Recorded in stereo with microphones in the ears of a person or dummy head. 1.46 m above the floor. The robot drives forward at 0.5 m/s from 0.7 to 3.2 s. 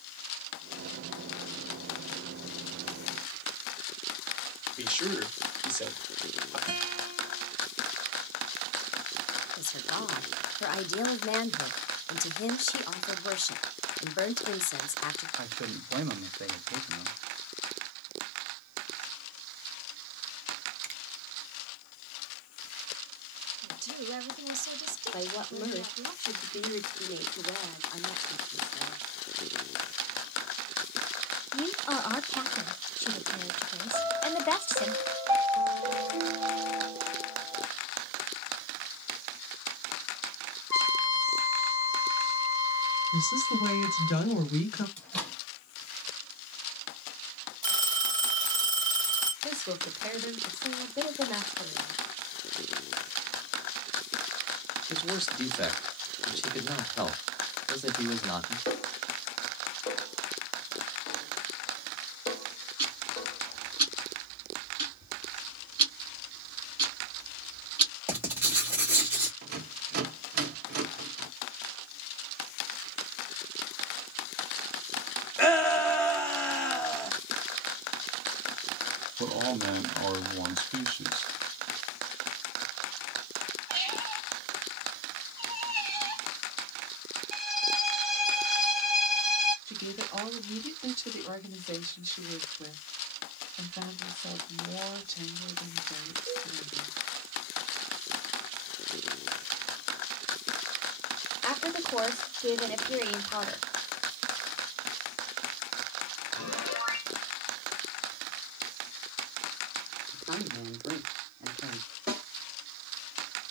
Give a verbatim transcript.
Be sure, he said. Was her god, her ideal of manhood, and to him she offered worship and burnt incense after. I shouldn't blame them if they had taken them. Too, everything was so distinct. By what mirth should the beard be made to wag? I'm not thinking so. You are our captain, she declared to Grace, and the best sim. Is this the way it's done where we come? This will prepare them to sing a bit of a masquerade. His worst defect, which he could not help, was that he was naughty. But all men are of one species. Gave it all immediately to the organization she worked with, and found herself more tangled in Bennett's surrender. After the course, gave an Empyrean powder. Kind man drinks and drinks.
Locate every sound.
4.8 s a man speaking: 10° right (ahead or behind), 1.4 m
6.7 s a guitar: 30° right (ahead or behind), 1.9 m
9.6 s a woman speaking: 60° left (ahead or behind), 0.6 m
15.4 s a man speaking: 55° right (ahead or behind), 0.7 m
20.8 s a finger snap: 40° right (ahead or behind), 0.6 m
23.6 s a woman speaking: 75° right (ahead or behind), 0.6 m
25.1 s a woman speaking: 15° left (ahead or behind), 1.1 m
31.5 s a woman speaking: 5° left (ahead or behind), 0.6 m
33.9 s a piano: 25° right (ahead or behind), 1.4 m
40.7 s a trumpet: 15° left (ahead or behind), 1.7 m
43.1 s a woman speaking: 60° left (ahead or behind), 1.0 m
45.0 s a microwave: 5° left (ahead or behind), 0.7 m
47.6 s a phone ringing: 25° right (ahead or behind), 1.5 m
49.4 s a woman speaking: 15° right (ahead or behind), 1.4 m
54.9 s a man speaking: 5° right (ahead or behind), 0.9 m
58.7 s a snare drum: 25° left (ahead or behind), 1.2 m
62.8 s ticking: 20° right (ahead or behind), 2.5 m
68.1 s writing: 15° right (ahead or behind), 1.7 m
69.4 s a rattle: 45° right (ahead or behind), 0.6 m
75.4 s a shout: 5° left (ahead or behind), 1.5 m
79.2 s a man speaking: 65° right (ahead or behind), 0.8 m
83.7 s a squeak: 20° right (ahead or behind), 1.6 m
87.3 s a violin: centre (ahead or behind), 0.9 m
89.7 s a woman speaking: 15° right (ahead or behind), 1.7 m
96.3 s a cowbell: 20° right (ahead or behind), 2 m
101.4 s a woman speaking: 10° left (ahead or behind), 1.5 m
106.3 s a piano: 70° left (ahead or behind), 0.9 m
110.1 s a man speaking: 20° right (ahead or behind), 2.5 m
112.1 s a snare drum: 10° right (ahead or behind), 2.5 m